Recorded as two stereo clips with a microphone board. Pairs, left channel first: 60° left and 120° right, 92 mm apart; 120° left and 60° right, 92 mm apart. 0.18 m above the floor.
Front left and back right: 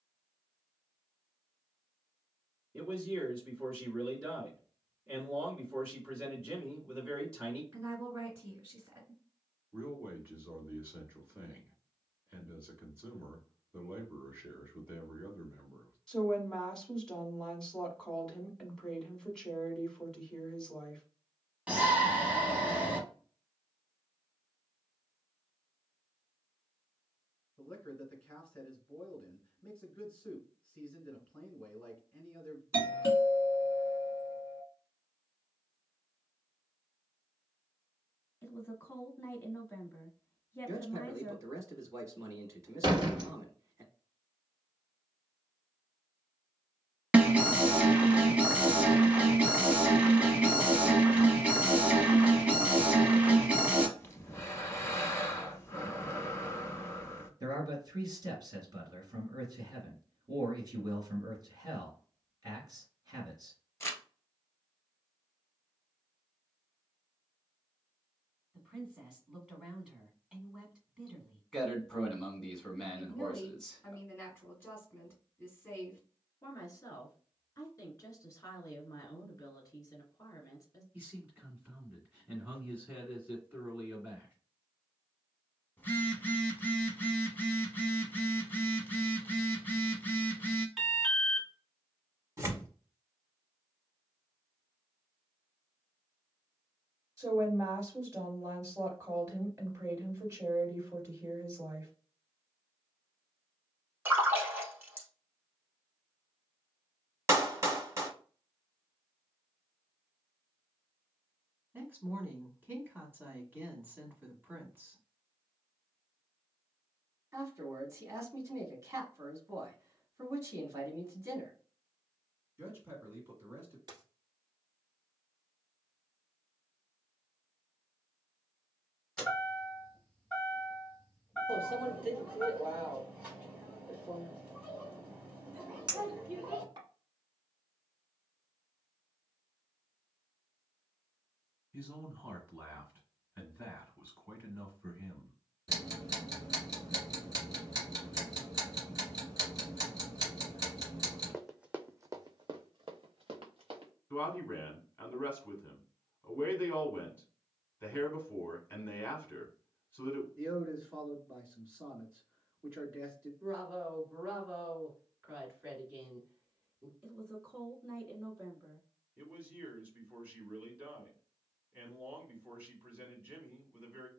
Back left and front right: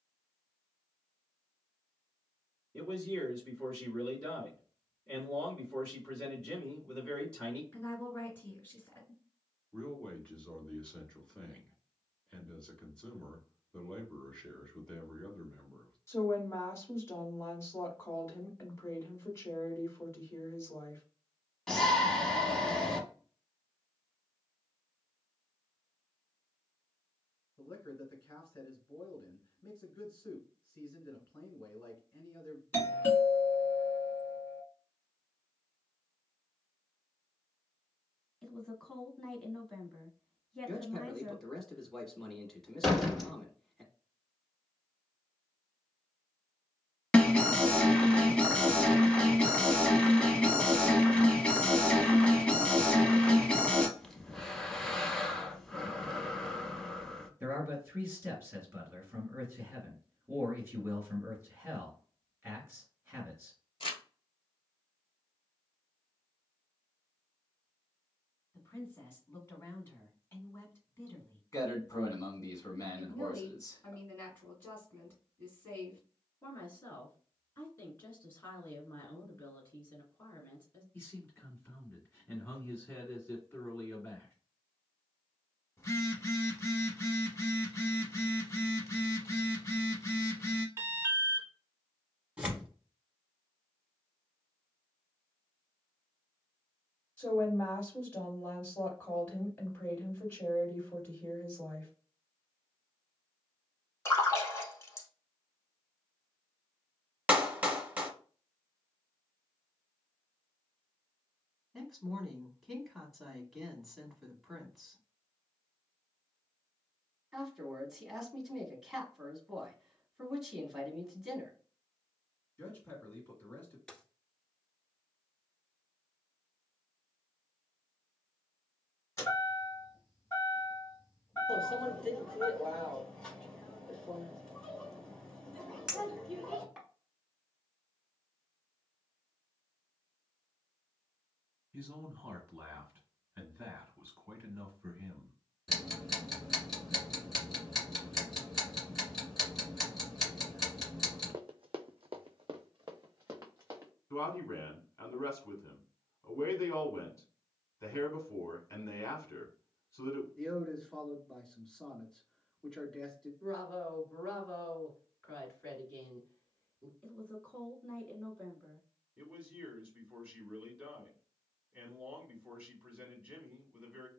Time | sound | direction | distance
2.7 | a man speaking | 170° right | 1.7 m
7.7 | a woman speaking | straight behind | 2 m
9.7 | a man speaking | 170° right | 1.5 m
16.1 | a woman speaking | 140° left | 1.1 m
21.7 | a shout | 170° right | 1.0 m
27.6 | a man speaking | 120° left | 1.4 m
32.7 | a doorbell | 175° right | 2 m
38.4 | a woman speaking | 45° left | 1.0 m
40.7 | a man speaking | 155° right | 1.3 m
42.8 | a door slam | 150° right | 1.7 m
47.1 | an alarm | straight behind | 0.7 m
54.0 | breathing | 40° left | 0.6 m
57.4 | a man speaking | 120° right | 2 m
63.8 | crumpling | 120° left | 0.9 m
68.5 | a woman speaking | 160° left | 1.7 m
71.5 | a man speaking | 140° left | 1.2 m
73.0 | a woman speaking | 95° left | 1.7 m
76.4 | a woman speaking | 90° left | 1.4 m
80.9 | a man speaking | 175° left | 2 m
85.8 | a phone buzzing | 110° left | 0.7 m
90.8 | an alarm | 30° right | 1.1 m
92.4 | tearing paper | 125° right | 1.0 m
97.2 | a woman speaking | 170° right | 1.7 m
104.0 | a splash | 175° left | 0.9 m
107.3 | a clap | 115° right | 0.9 m
111.7 | a woman speaking | 150° right | 1.1 m
117.3 | a man speaking | 140° right | 1.2 m
122.6 | a man speaking | 175° right | 2 m
123.9 | a dropped coin | 160° right | 1.2 m
129.2 | a chime | 125° left | 1.7 m
131.5 | a microwave | 170° right | 1.1 m
135.9 | a clink | 145° right | 1.2 m
141.7 | a man speaking | 80° right | 1.5 m
145.7 | ticking | 155° right | 1.6 m
151.3 | running footsteps | 25° right | 0.6 m
154.1 | a man speaking | 105° left | 1.2 m
160.4 | a man speaking | 165° right | 1.5 m
163.4 | a woman speaking | 170° right | 1.8 m
167.0 | a woman speaking | 170° right | 1.5 m
169.2 | a man speaking | 95° right | 1.0 m